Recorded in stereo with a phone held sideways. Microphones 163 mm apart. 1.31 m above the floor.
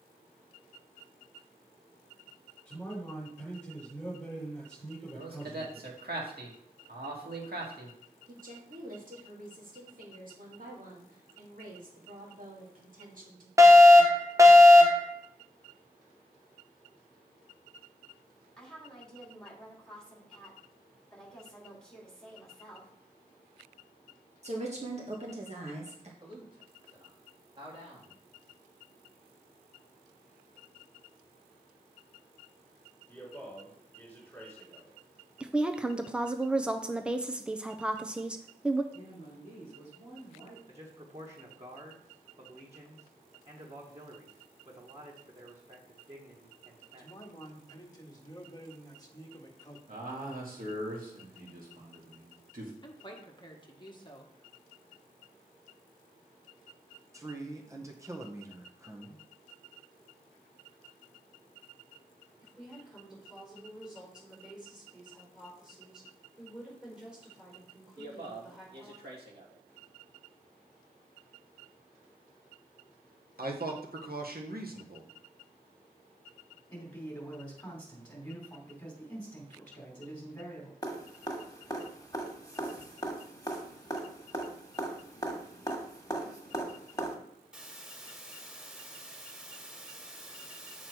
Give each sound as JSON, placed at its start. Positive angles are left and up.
{"t": 2.6, "sound": "a man speaking", "side_deg": 5, "distance_m": 4.5}
{"t": 5.1, "sound": "a man speaking", "side_deg": -75, "distance_m": 1.9}
{"t": 8.3, "sound": "a woman speaking", "side_deg": -55, "distance_m": 2.5}
{"t": 13.6, "sound": "a fire alarm", "side_deg": -20, "distance_m": 1.0}
{"t": 18.6, "sound": "a woman speaking", "side_deg": 5, "distance_m": 3.0}
{"t": 24.4, "sound": "a woman speaking", "side_deg": -45, "distance_m": 1.4}
{"t": 26.2, "sound": "a man speaking", "side_deg": -30, "distance_m": 3.0}
{"t": 33.1, "sound": "a man speaking", "side_deg": 5, "distance_m": 4.5}
{"t": 35.4, "sound": "a woman speaking", "side_deg": -5, "distance_m": 0.5}
{"t": 38.9, "sound": "a woman speaking", "side_deg": -40, "distance_m": 3.0}
{"t": 40.7, "sound": "a man speaking", "side_deg": -40, "distance_m": 1.1}
{"t": 47.0, "sound": "a man speaking", "side_deg": 25, "distance_m": 1.5}
{"t": 49.9, "sound": "a man speaking", "side_deg": -60, "distance_m": 2.5}
{"t": 52.8, "sound": "a woman speaking", "side_deg": 25, "distance_m": 1.3}
{"t": 57.1, "sound": "a man speaking", "side_deg": -20, "distance_m": 1.0}
{"t": 62.4, "sound": "a woman speaking", "side_deg": -5, "distance_m": 4.0}
{"t": 68.0, "sound": "a man speaking", "side_deg": -85, "distance_m": 2.0}
{"t": 73.4, "sound": "a man speaking", "side_deg": -70, "distance_m": 1.2}
{"t": 76.7, "sound": "a man speaking", "side_deg": 10, "distance_m": 3.5}
{"t": 80.8, "sound": "dripping", "side_deg": 25, "distance_m": 1.4}
{"t": 87.5, "sound": "a hiss", "side_deg": -5, "distance_m": 1.3}